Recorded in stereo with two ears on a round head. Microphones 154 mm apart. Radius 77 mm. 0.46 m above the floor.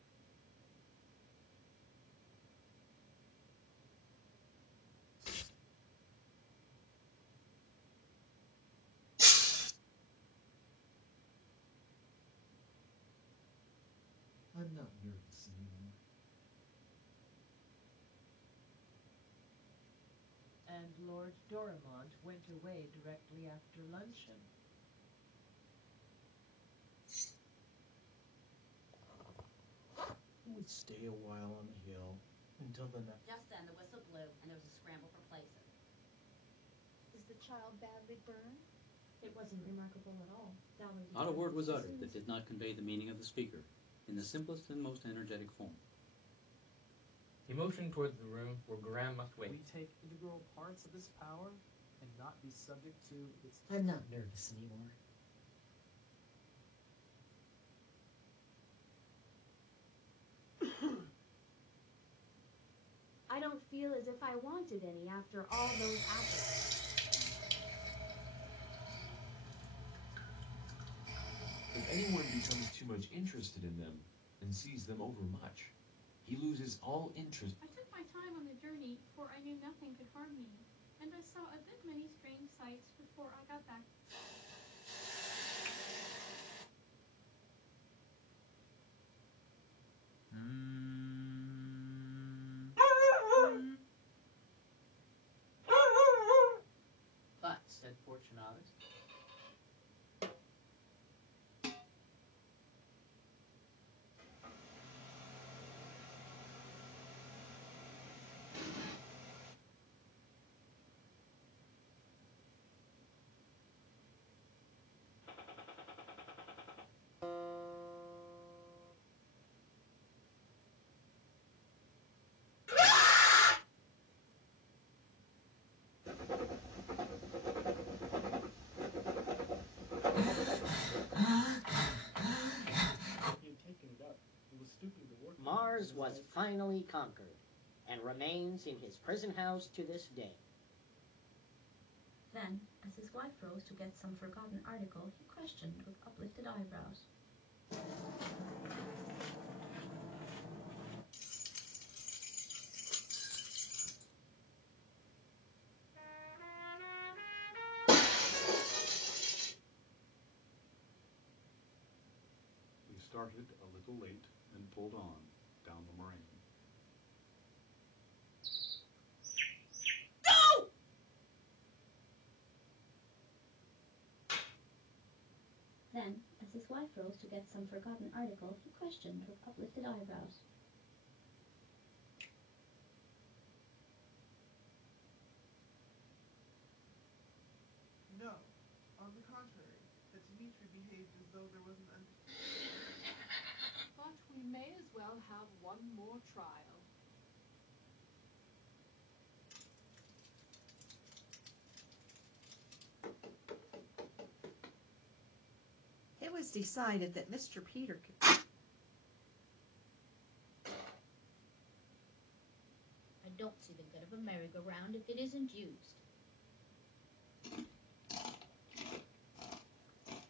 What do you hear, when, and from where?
5.2 s tearing paper: 35° left (ahead or behind), 0.6 m
9.2 s breaking glass: 20° right (ahead or behind), 2.5 m
14.5 s a man speaking: 40° right (ahead or behind), 3 m
20.7 s a woman speaking: 30° right (ahead or behind), 2.5 m
27.1 s keys jangling: 15° right (ahead or behind), 3 m
28.9 s a zipper: 20° left (ahead or behind), 0.6 m
30.4 s a man speaking: 25° right (ahead or behind), 1.5 m
33.3 s a woman speaking: 20° right (ahead or behind), 2.5 m
37.1 s a woman speaking: 25° right (ahead or behind), 2.5 m
39.2 s a woman speaking: 25° right (ahead or behind), 1.9 m
41.1 s a man speaking: 30° left (ahead or behind), 0.9 m
47.5 s a man speaking: 15° right (ahead or behind), 1.6 m
49.4 s a man speaking: 10° left (ahead or behind), 0.9 m
53.7 s a man speaking: 35° left (ahead or behind), 1.6 m
60.6 s a cough: 15° left (ahead or behind), 1.3 m
63.3 s a woman speaking: 20° left (ahead or behind), 1.0 m
65.5 s a running tap: 25° right (ahead or behind), 0.8 m
71.7 s a man speaking: 25° left (ahead or behind), 1.5 m
77.6 s a woman speaking: 10° right (ahead or behind), 3.5 m
84.1 s a hiss: 45° right (ahead or behind), 3 m
85.7 s a finger snap: 10° right (ahead or behind), 4 m
90.3 s singing: 80° left, 1.0 m
92.8 s a dog barking: 20° right (ahead or behind), 3.5 m
97.4 s a man speaking: 25° right (ahead or behind), 3.5 m
98.8 s a squeak: 35° right (ahead or behind), 2 m
100.2 s a snare drum: 35° right (ahead or behind), 0.7 m
101.6 s dishes clattering: 10° right (ahead or behind), 2.5 m
104.2 s a hair dryer: 15° right (ahead or behind), 1.7 m
108.5 s an explosion: 20° right (ahead or behind), 2.0 m
115.3 s a gunshot: 10° left (ahead or behind), 1.8 m
117.2 s a guitar: 5° right (ahead or behind), 0.7 m
122.7 s a scream: 15° left (ahead or behind), 1.4 m
126.1 s writing: 20° right (ahead or behind), 1.1 m
130.2 s breathing: 5° right (ahead or behind), 3.5 m
133.4 s a man speaking: 10° left (ahead or behind), 1.6 m
135.4 s a man speaking: 20° left (ahead or behind), 0.7 m
142.3 s a woman speaking: 15° right (ahead or behind), 3.5 m
147.7 s footsteps: 40° left (ahead or behind), 1.2 m; by 151.0 s 25° right (ahead or behind), 2 m
151.1 s keys jangling: 50° left (ahead or behind), 1.7 m
153.1 s a bell: 5° left (ahead or behind), 1.2 m
155.9 s a trumpet: 45° right (ahead or behind), 3 m
157.9 s breaking glass: 30° right (ahead or behind), 3.5 m
162.9 s a man speaking: 30° left (ahead or behind), 1.1 m
168.4 s a bird: 60° right (ahead or behind), 0.6 m
170.2 s a shout: centre (ahead or behind), 2 m
174.3 s a clap: 40° left (ahead or behind), 1.3 m
175.9 s a woman speaking: 35° right (ahead or behind), 2.5 m
182.2 s a finger snap: 35° right (ahead or behind), 1.7 m
188.1 s a woman speaking: 25° right (ahead or behind), 3 m
192.3 s laughter: 10° right (ahead or behind), 2.5 m
194.0 s a woman speaking: 25° left (ahead or behind), 1.3 m
199.5 s crushing: 5° right (ahead or behind), 3 m
203.0 s running footsteps: 40° left (ahead or behind), 1.7 m; by 204.8 s 10° left (ahead or behind), 2 m
206.2 s a woman speaking: 15° right (ahead or behind), 0.8 m
208.2 s tape being pulled: 20° right (ahead or behind), 0.6 m
210.7 s a gunshot: 50° right (ahead or behind), 1.2 m
213.2 s a woman speaking: 40° left (ahead or behind), 1.5 m
217.4 s chewing: 30° left (ahead or behind), 0.9 m